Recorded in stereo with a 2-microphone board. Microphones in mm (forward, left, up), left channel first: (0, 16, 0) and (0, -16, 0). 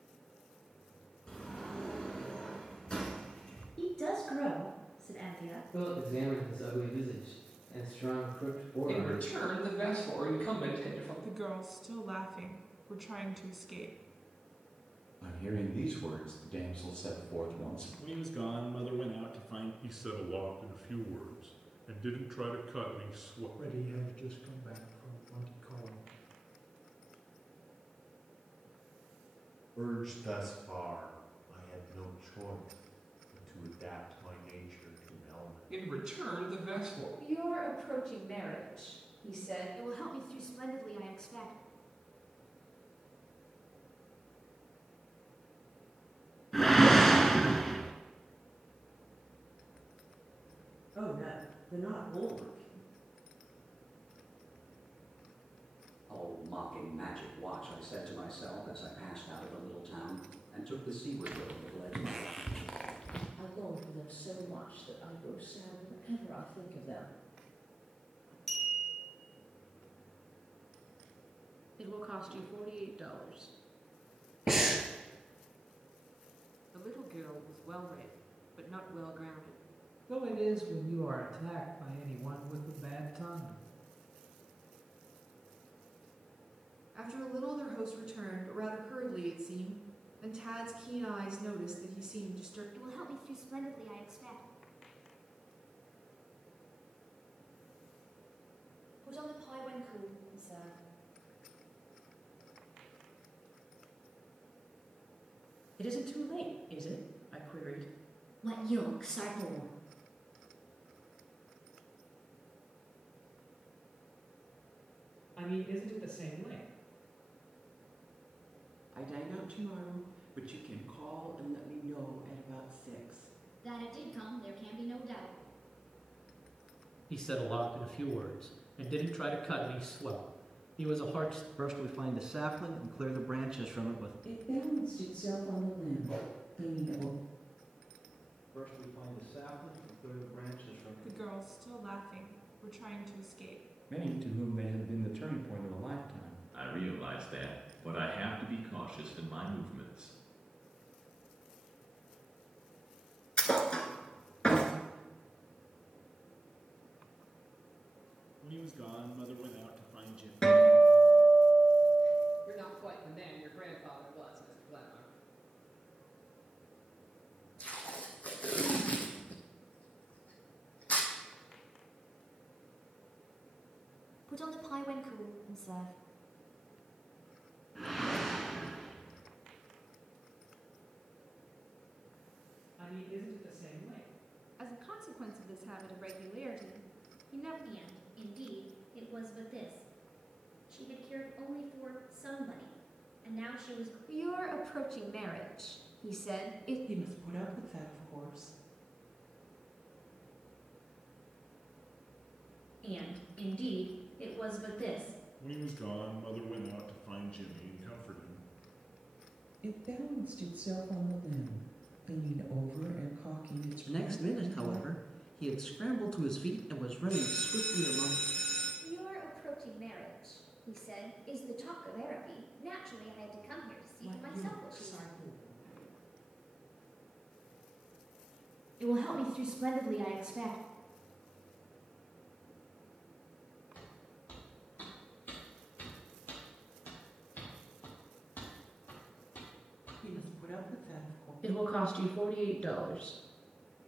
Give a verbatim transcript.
He does grow, said Anthea. Philip examined his ugly visage and strong crooked forearm. In return, the Vesfor incumbent had to fight. The girls, still laughing, were trying to escape. On hearing these words, the damsel set forth once. When he was gone, Mother went out to find. He said a lot in a few words, and didn't try to cut me swap. But he had just come back from Monte Carlo. Urged thus far, I had no choice but to adapt my nature to an element. In return, the Vesfor. You're approaching marriage, he said. It will help me through splendidly, I expect. Oh no, they're not all working. Old mocking magic watch, I said to myself as I passed out of the little town and took the seaward road that led to my life. I long for them so much that I grow sad whenever I think of them. It will cost you forty-eight dollars. The little girl was well-read, but not well-grounded. So it is when you are attacked by anyone with a bad tongue. After a little, their host returned, rather hurriedly it seemed, and Tad's keen eyes noticed that he seemed disturbed. It will help me through splendidly, I expect. Put on the pie when cool, and serve. It isn't too late, is it? I queried. Let York settle. I mean, isn't it the same way? I dine out tomorrow, but you can call and let me know at about six. That it did come, there can be no doubt. He said a lot in a few words, and didn't try to cut me swell. He was a hard... First we find the sapling and clear the branches from it with... It balanced itself on the limb, thinking it will... First we find the sapling and clear the branches from it. The girls, still laughing, were trying to escape. Many to whom they had been the turning point of a lifetime. I realize that, but I have to be cautious in my movements. When he was gone, Mother went out to find Jim. You're not quite the man your grandfather was, Mister Glenmar. Put on the pie when cool and serve. I mean, isn't it the same way? As a consequence of this habit of regularity, he never... And, indeed, it was but this. She had cared only for somebody, and now she was... You're approaching marriage, he said. If you must put up with that, of course. And, indeed, it was but this. When he was gone, Mother went out to find Jimmy and comfort him. It balanced itself on the limb, leaning over and cocking its... Next minute, however, he had scrambled to his feet and was running swiftly along. You're approaching marriage, he said, is the talk of Araby. Naturally, I had to come here to see for myself what she was. It will help me through splendidly, I expect. You must put up with that, of course. It will cost you forty-eight dollars.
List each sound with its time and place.
1.3 s a sliding door: 30° left (ahead or behind), 2 m
3.8 s a woman speaking: 20° left (ahead or behind), 1.8 m
5.7 s a man speaking: 45° left (ahead or behind), 3 m
8.9 s a man speaking: 50° left (ahead or behind), 5 m
11.2 s a woman speaking: centre (ahead or behind), 1.0 m
15.2 s a man speaking: 30° left (ahead or behind), 3.5 m
18.0 s a man speaking: 15° left (ahead or behind), 1.8 m
19.8 s a man speaking: 10° right (ahead or behind), 1.5 m
23.6 s a man speaking: 30° left (ahead or behind), 1.7 m
29.8 s a man speaking: 5° left (ahead or behind), 3 m
35.7 s a man speaking: 15° right (ahead or behind), 1.6 m
37.2 s a woman speaking: 20° left (ahead or behind), 4 m
39.8 s a woman speaking: 25° left (ahead or behind), 1.6 m
46.5 s a whoosh: 10° left (ahead or behind), 0.8 m
51.0 s a woman speaking: centre (ahead or behind), 1.8 m
56.1 s a man speaking: 20° left (ahead or behind), 5 m
61.3 s footsteps: 50° right (ahead or behind), 0.9 m; by 63.3 s 40° left (ahead or behind), 1.1 m
63.4 s a man speaking: 65° left (ahead or behind), 3 m
68.5 s a clink: 5° left (ahead or behind), 1.9 m
71.8 s a woman speaking: 25° right (ahead or behind), 1.3 m
74.5 s breathing: 10° right (ahead or behind), 1.3 m
76.7 s a woman speaking: 10° right (ahead or behind), 1.0 m
80.1 s a man speaking: 25° right (ahead or behind), 1.8 m
87.0 s a woman speaking: 25° right (ahead or behind), 1.8 m
92.7 s a woman speaking: 20° right (ahead or behind), 1.5 m
99.0 s a woman speaking: 30° right (ahead or behind), 3.5 m
105.8 s a woman speaking: 20° left (ahead or behind), 1.9 m
108.4 s a woman speaking: 20° left (ahead or behind), 2 m
115.4 s a man speaking: 35° left (ahead or behind), 2.5 m
118.9 s a woman speaking: 40° right (ahead or behind), 1.9 m
123.6 s a woman speaking: 10° left (ahead or behind), 2.5 m
127.1 s a man speaking: 25° left (ahead or behind), 1.2 m
131.6 s a man speaking: 25° right (ahead or behind), 1.1 m
134.2 s a woman speaking: 35° left (ahead or behind), 3.5 m
136.1 s a whoosh: 25° left (ahead or behind), 4 m
138.5 s a man speaking: 65° left (ahead or behind), 3.5 m
141.0 s a woman speaking: 5° right (ahead or behind), 1.4 m
143.9 s a man speaking: centre (ahead or behind), 2.0 m
146.5 s a man speaking: 35° right (ahead or behind), 2 m
153.4 s a thud: 35° left (ahead or behind), 1.0 m
158.4 s a man speaking: 30° right (ahead or behind), 1.3 m
160.4 s a guitar: 25° left (ahead or behind), 1.4 m
162.5 s a man speaking: 5° left (ahead or behind), 3.5 m
167.6 s tape being pulled: 55° left (ahead or behind), 1.4 m
174.3 s a woman speaking: 20° left (ahead or behind), 1.0 m
177.8 s a whoosh: 5° left (ahead or behind), 1.4 m
182.8 s a man speaking: 15° right (ahead or behind), 3 m
184.6 s a woman speaking: 25° right (ahead or behind), 1.1 m
187.7 s a woman speaking: 20° right (ahead or behind), 3 m
194.1 s a woman speaking: 15° left (ahead or behind), 1.3 m
196.9 s a woman speaking: 20° right (ahead or behind), 2.5 m
202.8 s a woman speaking: 40° left (ahead or behind), 3 m
205.4 s a man speaking: 35° left (ahead or behind), 1.7 m
209.6 s a woman speaking: 60° right (ahead or behind), 2 m
213.9 s a woman speaking: 20° left (ahead or behind), 1.2 m
217.1 s a bell: 30° left (ahead or behind), 1.6 m
218.8 s a woman speaking: 15° left (ahead or behind), 2.5 m
224.0 s a woman speaking: 35° left (ahead or behind), 2.5 m
228.8 s a woman speaking: 35° right (ahead or behind), 2 m
233.8 s footsteps: 60° left (ahead or behind), 3.5 m; by 239.9 s 65° left (ahead or behind), 4 m
240.0 s a woman speaking: 55° left (ahead or behind), 2.5 m
241.4 s a woman speaking: 40° left (ahead or behind), 1.6 m